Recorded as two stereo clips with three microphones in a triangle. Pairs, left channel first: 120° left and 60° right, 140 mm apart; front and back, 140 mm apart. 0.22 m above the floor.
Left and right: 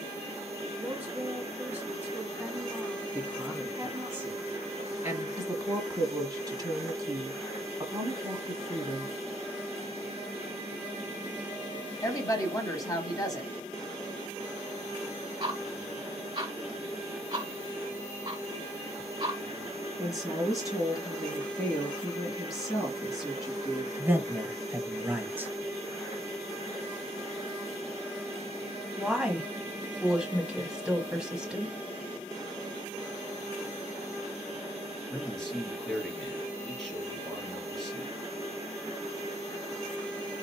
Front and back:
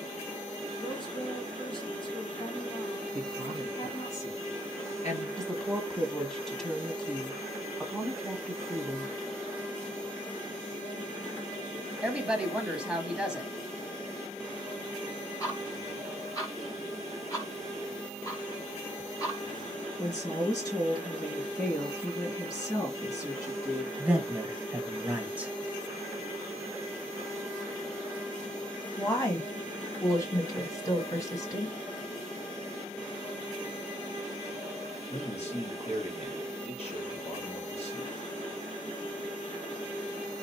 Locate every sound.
0.8 s a woman speaking: 15° left, 1.9 m
3.1 s a woman speaking: 15° left, 2.5 m
5.4 s a woman speaking: 85° right, 1.4 m
12.0 s a woman speaking: 105° left, 1.1 m
15.4 s ticking: 45° right, 1.7 m
20.0 s a woman speaking: 60° left, 3 m
24.0 s a man speaking: 115° right, 1.1 m
29.0 s a woman speaking: 20° left, 1.2 m
35.1 s a man speaking: 35° left, 2.5 m